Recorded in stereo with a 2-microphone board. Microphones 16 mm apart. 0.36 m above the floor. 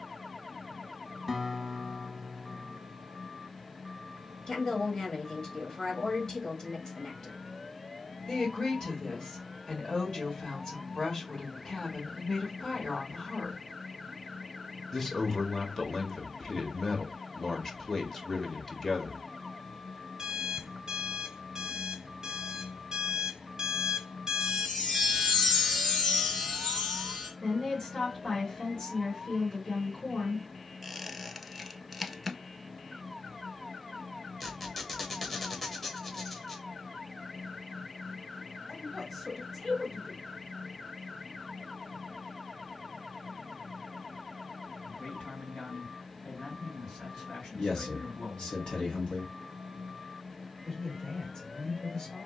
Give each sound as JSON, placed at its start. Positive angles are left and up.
{"t": 1.3, "sound": "a guitar", "side_deg": 5, "distance_m": 0.7}
{"t": 4.5, "sound": "a woman speaking", "side_deg": 50, "distance_m": 1.4}
{"t": 8.3, "sound": "a woman speaking", "side_deg": 35, "distance_m": 1.5}
{"t": 14.9, "sound": "a man speaking", "side_deg": 30, "distance_m": 0.9}
{"t": 20.2, "sound": "an alarm clock", "side_deg": -40, "distance_m": 0.8}
{"t": 24.4, "sound": "a chime", "side_deg": 40, "distance_m": 1.6}
{"t": 27.4, "sound": "a woman speaking", "side_deg": 35, "distance_m": 1.7}
{"t": 30.8, "sound": "a squeak", "side_deg": 5, "distance_m": 0.7}
{"t": 34.4, "sound": "a squeak", "side_deg": 10, "distance_m": 1.0}
{"t": 38.7, "sound": "a woman speaking", "side_deg": 20, "distance_m": 1.9}
{"t": 44.9, "sound": "a man speaking", "side_deg": 45, "distance_m": 3.0}
{"t": 47.6, "sound": "a man speaking", "side_deg": 65, "distance_m": 2.0}
{"t": 50.6, "sound": "a man speaking", "side_deg": 45, "distance_m": 1.9}